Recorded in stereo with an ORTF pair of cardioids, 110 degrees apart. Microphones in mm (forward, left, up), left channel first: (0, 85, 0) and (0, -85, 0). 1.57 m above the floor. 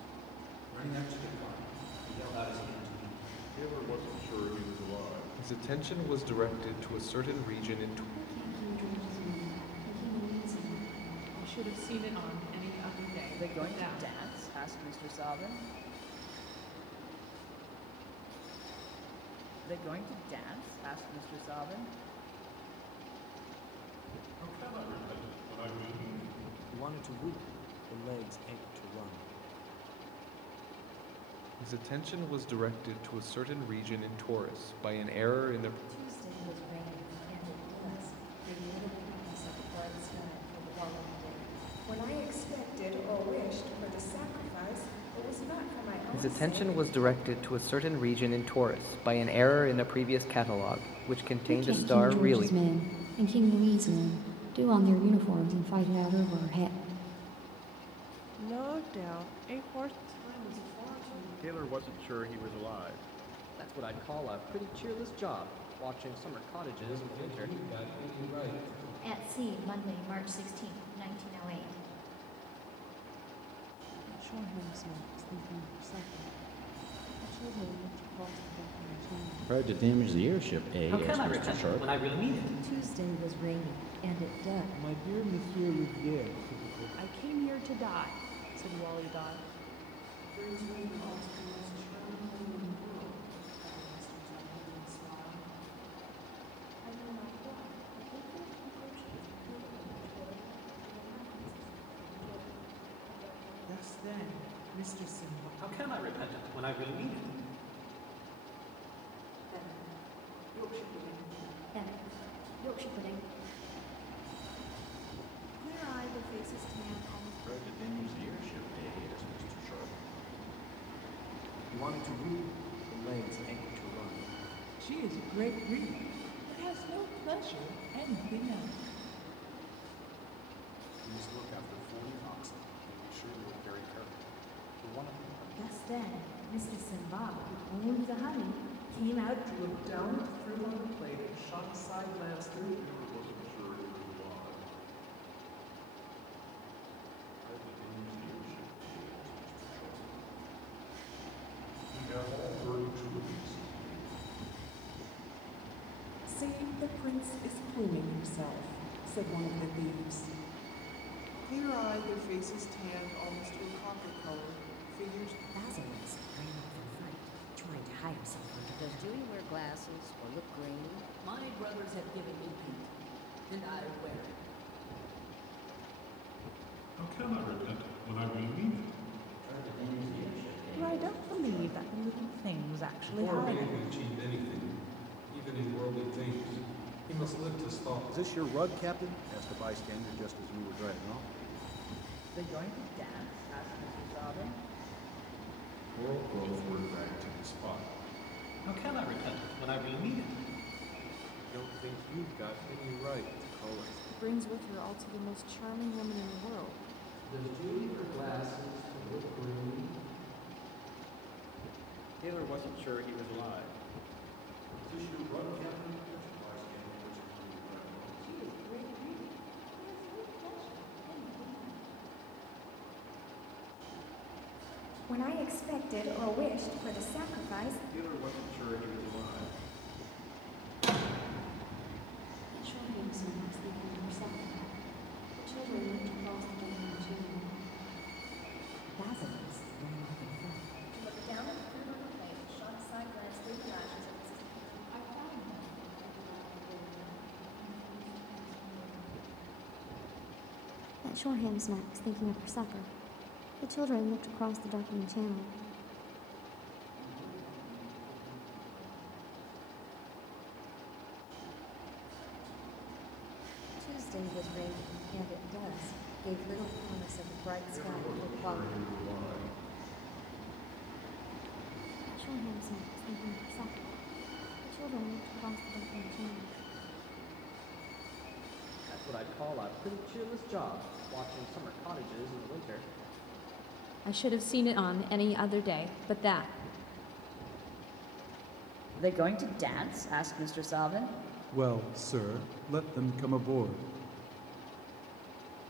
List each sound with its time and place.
0.7 s a man speaking: 50° right, 6 m
3.6 s a man speaking: 45° left, 1.8 m
5.4 s a man speaking: 65° left, 1.0 m
8.2 s a woman speaking: 65° right, 4 m
11.4 s a woman speaking: 45° right, 2 m
13.4 s a woman speaking: 25° right, 1.1 m
19.6 s a woman speaking: 10° right, 0.8 m
24.4 s a man speaking: 25° right, 6 m
26.7 s a man speaking: 40° left, 0.8 m
31.6 s a man speaking: 70° right, 0.7 m
35.9 s a woman speaking: 45° right, 3 m
41.9 s a woman speaking: 35° left, 3 m
46.1 s a man speaking: 10° left, 0.6 m
51.5 s a woman speaking: 35° right, 1.1 m
58.4 s a woman speaking: 5° right, 0.6 m
60.0 s a woman speaking: 45° right, 3 m
61.4 s a man speaking: 10° right, 0.6 m
63.6 s a man speaking: 5° left, 0.6 m
66.8 s a man speaking: 30° left, 2.5 m
69.0 s a woman speaking: 5° right, 2.5 m
74.1 s a woman speaking: 20° right, 1.0 m
79.5 s a man speaking: 35° right, 0.5 m
80.9 s a man speaking: 10° right, 2.5 m
82.6 s a woman speaking: 45° right, 0.9 m
84.7 s a man speaking: 40° right, 0.8 m
87.0 s a woman speaking: 55° right, 0.6 m
90.2 s a woman speaking: 30° right, 4.5 m
96.8 s a woman speaking: 15° right, 4 m
103.7 s a woman speaking: 60° right, 1.8 m
105.6 s a man speaking: 15° right, 3 m
109.5 s a woman speaking: 30° right, 3.5 m
111.7 s a woman speaking: 45° right, 2 m
115.6 s a woman speaking: straight ahead, 1.8 m
117.5 s a man speaking: straight ahead, 2.5 m
121.7 s a man speaking: 10° left, 2 m
124.8 s a woman speaking: 65° right, 1.6 m
131.0 s a man speaking: 30° left, 1.6 m
135.6 s a woman speaking: 15° left, 1.8 m
139.5 s a woman speaking: 20° left, 3 m
142.8 s a man speaking: 40° right, 3.5 m
147.4 s a man speaking: 65° right, 3 m
151.9 s a man speaking: 5° right, 7 m
156.3 s a woman speaking: 25° left, 1.9 m
161.4 s a woman speaking: 40° left, 1.4 m
165.4 s a woman speaking: 60° right, 1.3 m
168.8 s a woman speaking: 65° left, 0.7 m
171.2 s a man speaking: 25° right, 2.5 m
177.0 s a man speaking: 45° left, 3 m
179.4 s a man speaking: 65° right, 3 m
180.8 s a woman speaking: 20° right, 1.0 m
183.1 s a man speaking: straight ahead, 4 m
188.1 s a man speaking: 20° right, 0.8 m
192.3 s a woman speaking: 10° right, 1.4 m
196.0 s a man speaking: 35° right, 2.5 m
198.7 s a man speaking: 55° left, 1.7 m
201.4 s a man speaking: 15° right, 1.3 m
204.1 s a woman speaking: 25° left, 0.7 m
207.3 s a woman speaking: 20° right, 5 m
212.2 s a man speaking: 45° left, 1.3 m
214.8 s a man speaking: 65° right, 7 m
218.2 s a woman speaking: 25° left, 2.5 m
225.1 s a woman speaking: 15° left, 2.5 m
227.9 s a man speaking: 50° left, 2.5 m
230.8 s a door slam: 40° right, 2 m
232.5 s a woman speaking: 35° right, 3.5 m
238.9 s a woman speaking: 30° left, 1.4 m
240.9 s a woman speaking: 30° left, 4 m
244.9 s a woman speaking: 45° right, 4 m
251.0 s a woman speaking: 15° left, 0.6 m
256.9 s a man speaking: 40° right, 3 m
263.8 s a woman speaking: 20° left, 1.6 m
267.7 s a man speaking: straight ahead, 7 m
272.1 s a woman speaking: 10° left, 1.4 m
278.9 s a man speaking: 5° right, 1.2 m
284.1 s a woman speaking: 25° left, 0.6 m
289.0 s a woman speaking: 20° right, 1.1 m
291.5 s a man speaking: 20° right, 0.7 m